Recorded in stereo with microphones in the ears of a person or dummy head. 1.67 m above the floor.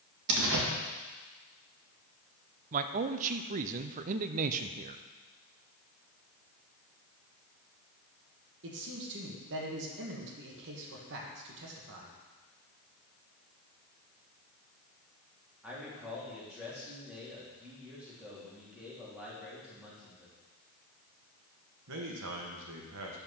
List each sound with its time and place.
0.3 s a door slam: 70° right (ahead or behind), 1.9 m
2.7 s a man speaking: 45° right (ahead or behind), 0.6 m
8.6 s a man speaking: 65° right (ahead or behind), 1.7 m
15.6 s a man speaking: 5° right (ahead or behind), 3.5 m
21.9 s a man speaking: 75° right (ahead or behind), 1.8 m